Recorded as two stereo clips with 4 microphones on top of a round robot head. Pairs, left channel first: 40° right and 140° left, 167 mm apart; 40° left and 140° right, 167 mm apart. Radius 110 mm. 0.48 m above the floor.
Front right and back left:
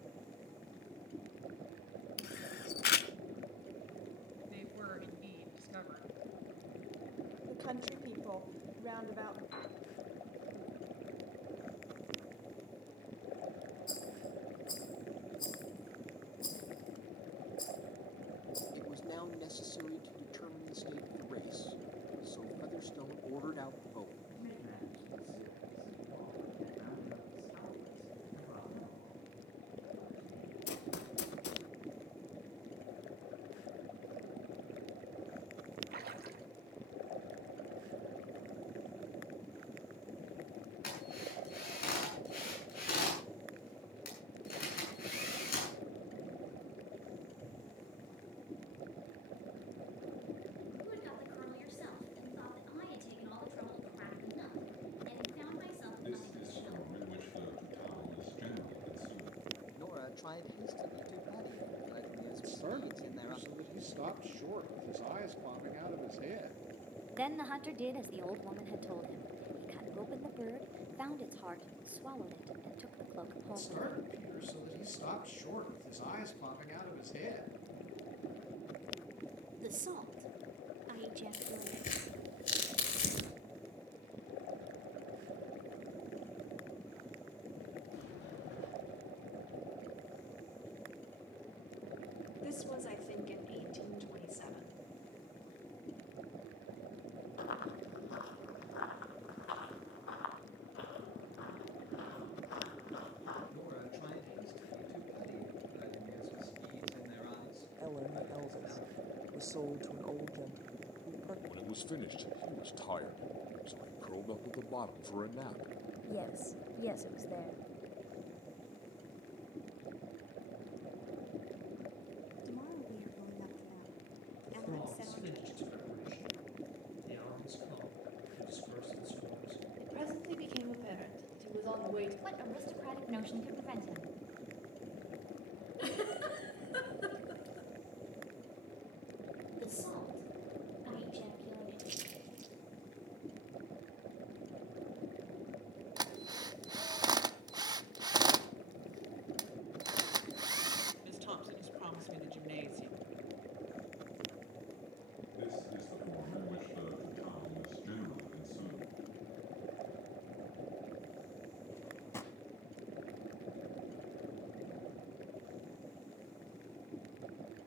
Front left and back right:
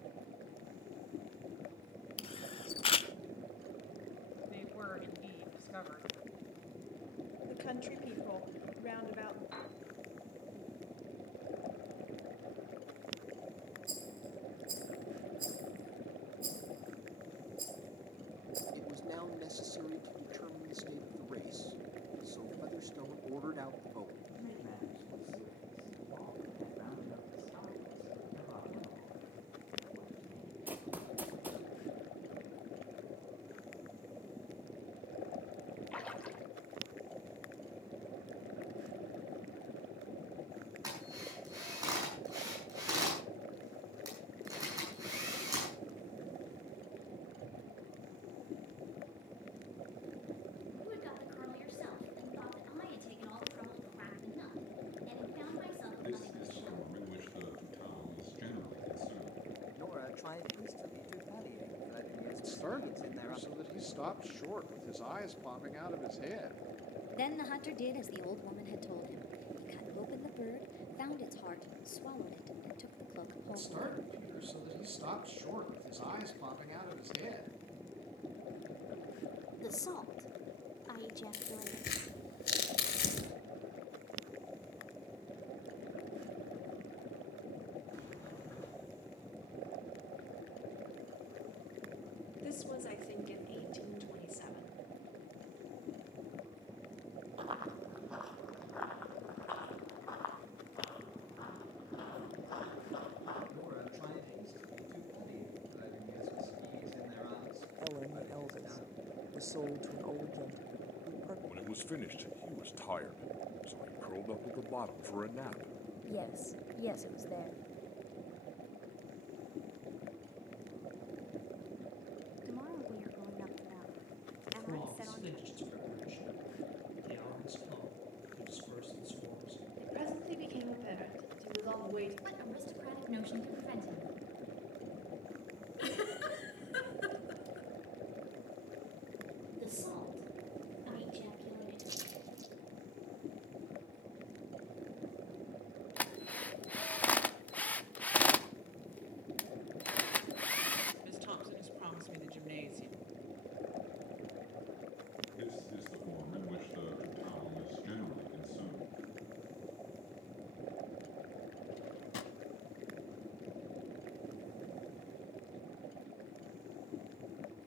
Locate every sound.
2.2 s a camera shutter: 20° right, 0.8 m
4.5 s a woman speaking: 120° left, 3.5 m
7.5 s a woman speaking: 75° left, 2.0 m
9.5 s a piano: 60° right, 7.5 m
13.9 s a rattle: 105° right, 5.5 m
18.7 s a man speaking: 90° right, 1.2 m
24.4 s a man speaking: 30° right, 6.5 m
30.7 s running footsteps: 60° right, 0.7 m
35.9 s a splash: 120° left, 1.4 m
40.8 s a drill: 70° right, 8 m
47.4 s breathing: 80° right, 7.5 m
50.8 s a woman speaking: 40° right, 8.5 m
56.0 s a man speaking: 5° left, 7 m
59.8 s a man speaking: 15° right, 1.0 m
62.4 s a man speaking: 130° left, 0.9 m
67.2 s a woman speaking: 60° left, 1.3 m
73.5 s a man speaking: 85° right, 4 m
79.6 s a woman speaking: 105° left, 1.4 m
81.3 s tearing paper: 5° left, 6 m
87.9 s a sliding door: 35° right, 7.5 m
92.4 s a woman speaking: 5° left, 2.5 m
97.4 s running footsteps: 85° right, 1.2 m; by 103.4 s 25° right, 7.5 m
103.5 s a man speaking: 70° right, 9 m
107.8 s a woman speaking: straight behind, 0.8 m
111.5 s a man speaking: 25° right, 0.8 m
116.1 s a woman speaking: 5° left, 0.7 m
122.5 s a woman speaking: 60° right, 1.6 m
124.4 s a man speaking: 15° right, 6 m
129.8 s a woman speaking: 170° right, 2.5 m
132.2 s a woman speaking: 135° right, 4.5 m
135.8 s a giggle: 25° left, 3 m
139.6 s a woman speaking: 95° right, 10 m
141.8 s a splash: 155° left, 1.9 m
146.0 s a drill: 110° left, 0.8 m
151.0 s a woman speaking: 175° right, 2.5 m
155.3 s a man speaking: 15° right, 5 m
161.7 s a drawer: 35° left, 1.1 m